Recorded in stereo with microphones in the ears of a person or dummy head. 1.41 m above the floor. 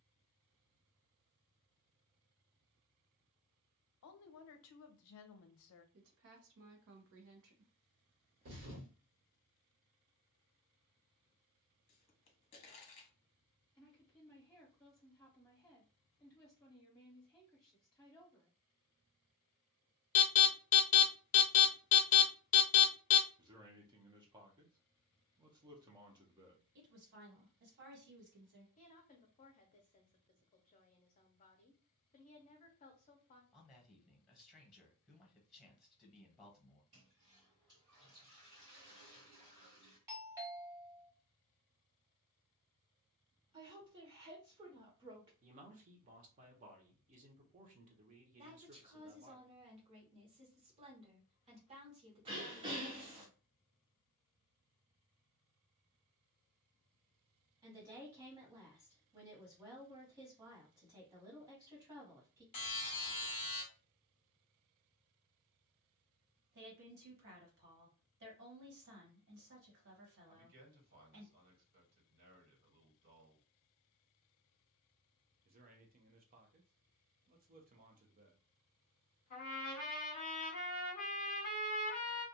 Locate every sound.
4.0 s a woman speaking: 65° left (ahead or behind), 0.6 m
5.9 s a woman speaking: 65° right (ahead or behind), 0.8 m
8.4 s a thud: 60° right (ahead or behind), 1.4 m
11.9 s a pop: 30° left (ahead or behind), 0.8 m
13.8 s a woman speaking: 15° left (ahead or behind), 0.8 m
20.1 s an alarm: 35° left (ahead or behind), 0.5 m
23.4 s a man speaking: 20° right (ahead or behind), 0.7 m
26.8 s a woman speaking: 65° right (ahead or behind), 1.4 m
28.8 s a woman speaking: 35° left (ahead or behind), 0.7 m
33.5 s a man speaking: 5° left (ahead or behind), 1.0 m
36.9 s a toilet flushing: 20° right (ahead or behind), 1.3 m
40.1 s a doorbell: 15° right (ahead or behind), 1.1 m
43.5 s a woman speaking: 25° right (ahead or behind), 1.0 m
45.4 s a man speaking: 40° right (ahead or behind), 0.9 m
48.4 s a woman speaking: 30° right (ahead or behind), 1.1 m
52.2 s throat clearing: 25° right (ahead or behind), 0.7 m
57.6 s a woman speaking: 20° right (ahead or behind), 1.2 m
62.5 s a buzzer: 25° left (ahead or behind), 1.0 m
66.5 s a woman speaking: 60° right (ahead or behind), 1.3 m
70.3 s a man speaking: 65° right (ahead or behind), 1.5 m
75.5 s a man speaking: 40° right (ahead or behind), 0.7 m
79.3 s a trumpet: 40° left (ahead or behind), 1.1 m